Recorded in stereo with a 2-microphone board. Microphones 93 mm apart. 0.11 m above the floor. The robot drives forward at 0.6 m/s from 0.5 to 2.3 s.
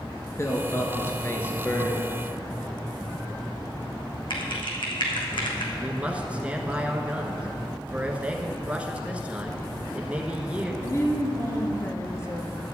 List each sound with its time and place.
0.4 s a man speaking: 30° left (ahead or behind), 1.2 m; by 2.1 s 20° left (ahead or behind), 1.7 m
4.3 s typing on a keyboard: 65° left (ahead or behind), 1.8 m
5.8 s a man speaking: 15° right (ahead or behind), 1.1 m
10.8 s a woman speaking: 35° left (ahead or behind), 1.3 m